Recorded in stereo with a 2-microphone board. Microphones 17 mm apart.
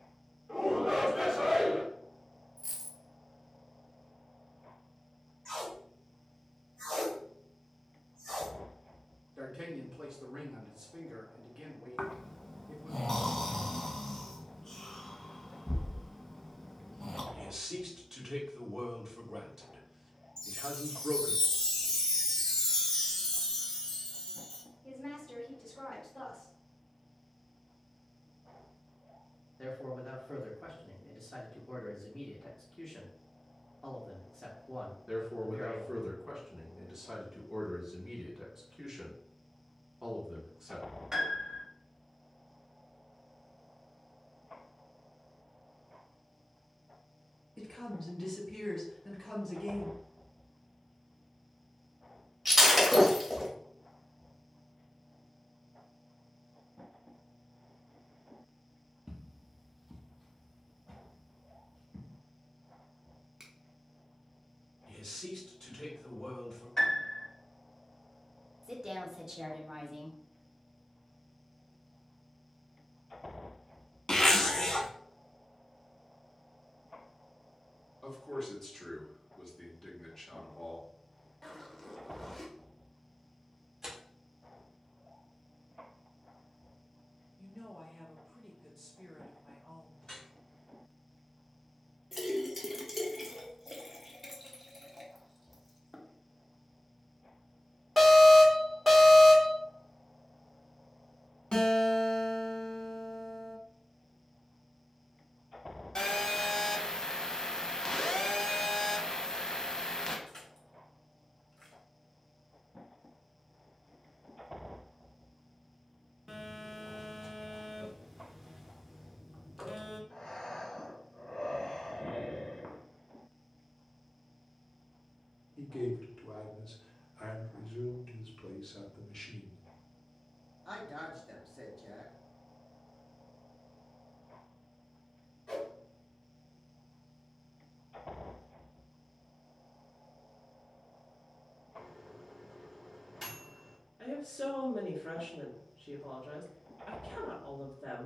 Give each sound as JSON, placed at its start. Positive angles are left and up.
{"t": 0.5, "sound": "a shout", "side_deg": 5, "distance_m": 1.2}
{"t": 2.6, "sound": "a dropped coin", "side_deg": -15, "distance_m": 0.5}
{"t": 5.5, "sound": "tape being pulled", "side_deg": 70, "distance_m": 1.7}
{"t": 9.4, "sound": "a man speaking", "side_deg": -25, "distance_m": 0.7}
{"t": 12.0, "sound": "snoring", "side_deg": 35, "distance_m": 0.6}
{"t": 17.3, "sound": "a man speaking", "side_deg": -20, "distance_m": 0.9}
{"t": 20.4, "sound": "a chime", "side_deg": 55, "distance_m": 0.8}
{"t": 24.8, "sound": "a woman speaking", "side_deg": 45, "distance_m": 1.2}
{"t": 29.6, "sound": "a man speaking", "side_deg": 25, "distance_m": 0.8}
{"t": 35.1, "sound": "a man speaking", "side_deg": -25, "distance_m": 1.0}
{"t": 41.1, "sound": "a piano", "side_deg": -35, "distance_m": 0.9}
{"t": 47.6, "sound": "a woman speaking", "side_deg": 10, "distance_m": 1.1}
{"t": 52.5, "sound": "breaking glass", "side_deg": 0, "distance_m": 0.8}
{"t": 59.1, "sound": "footsteps", "side_deg": -35, "distance_m": 0.6}
{"t": 63.4, "sound": "a finger snap", "side_deg": -30, "distance_m": 0.6}
{"t": 64.9, "sound": "a man speaking", "side_deg": 50, "distance_m": 1.5}
{"t": 66.8, "sound": "a piano", "side_deg": 50, "distance_m": 1.7}
{"t": 68.6, "sound": "a woman speaking", "side_deg": -25, "distance_m": 0.7}
{"t": 74.1, "sound": "a zipper", "side_deg": 55, "distance_m": 0.6}
{"t": 78.0, "sound": "a man speaking", "side_deg": 35, "distance_m": 1.0}
{"t": 81.4, "sound": "a zipper", "side_deg": 20, "distance_m": 0.6}
{"t": 83.8, "sound": "tearing paper", "side_deg": -20, "distance_m": 0.6}
{"t": 87.4, "sound": "a woman speaking", "side_deg": -10, "distance_m": 1.1}
{"t": 90.0, "sound": "dripping", "side_deg": 60, "distance_m": 2.0}
{"t": 92.1, "sound": "a splash", "side_deg": 0, "distance_m": 0.5}
{"t": 98.0, "sound": "an alarm", "side_deg": 5, "distance_m": 1.2}
{"t": 101.5, "sound": "a guitar", "side_deg": 60, "distance_m": 0.8}
{"t": 106.0, "sound": "a phone buzzing", "side_deg": 55, "distance_m": 0.5}
{"t": 110.3, "sound": "crushing", "side_deg": 55, "distance_m": 0.9}
{"t": 116.3, "sound": "a phone buzzing", "side_deg": -10, "distance_m": 0.6}
{"t": 120.1, "sound": "breathing", "side_deg": 70, "distance_m": 0.6}
{"t": 125.6, "sound": "a man speaking", "side_deg": 30, "distance_m": 0.9}
{"t": 130.7, "sound": "a woman speaking", "side_deg": 5, "distance_m": 0.8}
{"t": 135.5, "sound": "a whoosh", "side_deg": 75, "distance_m": 1.8}
{"t": 141.8, "sound": "a microwave", "side_deg": 20, "distance_m": 1.0}
{"t": 144.0, "sound": "a woman speaking", "side_deg": 30, "distance_m": 1.0}